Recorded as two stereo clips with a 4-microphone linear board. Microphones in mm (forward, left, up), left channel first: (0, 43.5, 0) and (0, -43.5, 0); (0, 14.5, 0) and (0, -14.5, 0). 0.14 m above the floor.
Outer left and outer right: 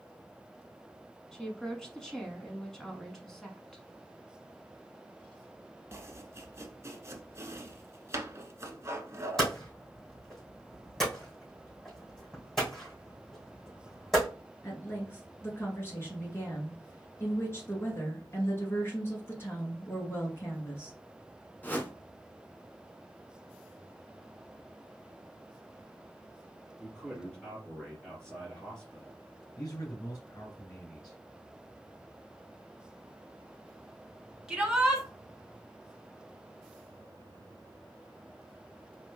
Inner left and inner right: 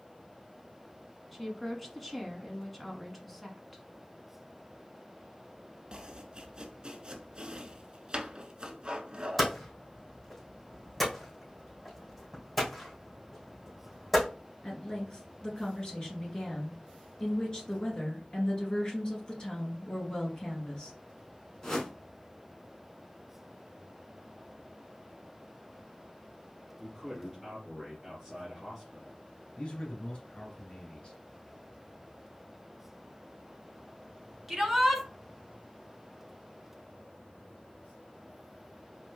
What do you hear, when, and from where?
1.3 s a woman speaking: 5° left (ahead or behind), 1.0 m
5.9 s chopping: 30° right (ahead or behind), 0.8 m
9.4 s hammering: 5° left (ahead or behind), 3.5 m
14.6 s a woman speaking: 30° left (ahead or behind), 2.5 m
21.6 s a whoosh: 20° left (ahead or behind), 1.4 m
26.8 s a man speaking: 10° left (ahead or behind), 2 m
29.6 s a man speaking: 45° left (ahead or behind), 2 m
34.5 s a shout: 5° right (ahead or behind), 1.3 m